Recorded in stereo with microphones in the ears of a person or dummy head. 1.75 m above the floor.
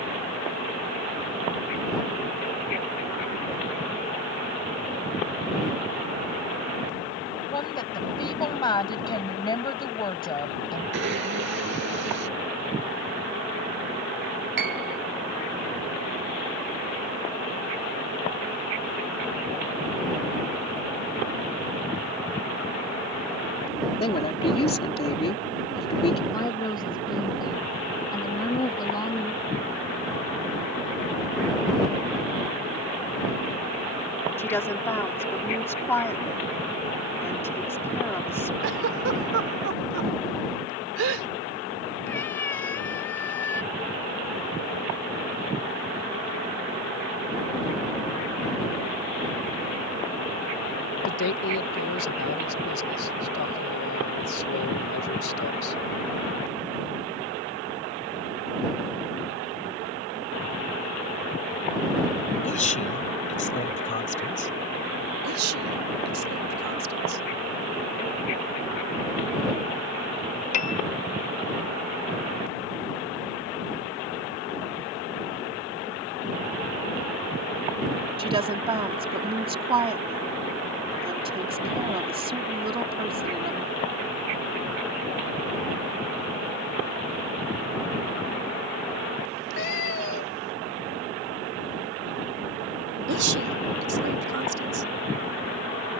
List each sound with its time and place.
7.5 s a woman speaking: 25° left (ahead or behind)
10.9 s a blender: 60° right (ahead or behind)
14.6 s a piano: 50° right (ahead or behind)
24.0 s a woman speaking: 30° left (ahead or behind)
26.3 s a woman speaking: 25° left (ahead or behind)
34.4 s a woman speaking: 10° left (ahead or behind)
38.6 s a giggle: 65° right (ahead or behind)
42.1 s a cat meowing: 15° left (ahead or behind)
51.0 s a man speaking: 80° left
62.4 s a woman speaking: 35° left (ahead or behind)
65.2 s a woman speaking: 85° right
70.5 s a piano: 45° left (ahead or behind)
78.2 s a woman speaking: 25° right (ahead or behind)
89.3 s a cat meowing: 55° left (ahead or behind)
93.1 s a woman speaking: 60° right (ahead or behind)